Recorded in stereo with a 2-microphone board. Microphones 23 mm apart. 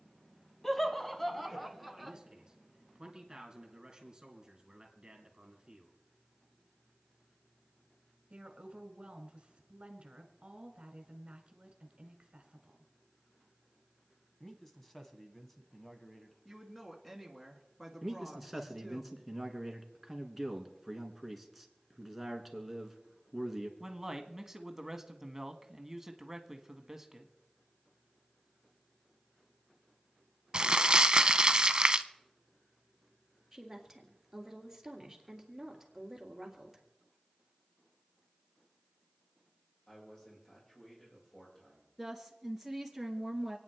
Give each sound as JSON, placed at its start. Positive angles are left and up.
{"t": 0.6, "sound": "laughter", "side_deg": 15, "distance_m": 1.0}
{"t": 2.0, "sound": "a man speaking", "side_deg": -35, "distance_m": 3.0}
{"t": 8.3, "sound": "a woman speaking", "side_deg": -45, "distance_m": 1.6}
{"t": 14.4, "sound": "a man speaking", "side_deg": 10, "distance_m": 1.4}
{"t": 16.4, "sound": "a woman speaking", "side_deg": 5, "distance_m": 2.0}
{"t": 18.0, "sound": "a man speaking", "side_deg": -5, "distance_m": 2.5}
{"t": 23.8, "sound": "a man speaking", "side_deg": -15, "distance_m": 1.3}
{"t": 30.5, "sound": "crumpling", "side_deg": -35, "distance_m": 0.6}
{"t": 33.5, "sound": "a woman speaking", "side_deg": -10, "distance_m": 3.0}
{"t": 39.9, "sound": "a man speaking", "side_deg": 35, "distance_m": 8.0}
{"t": 42.0, "sound": "a woman speaking", "side_deg": 0, "distance_m": 2.5}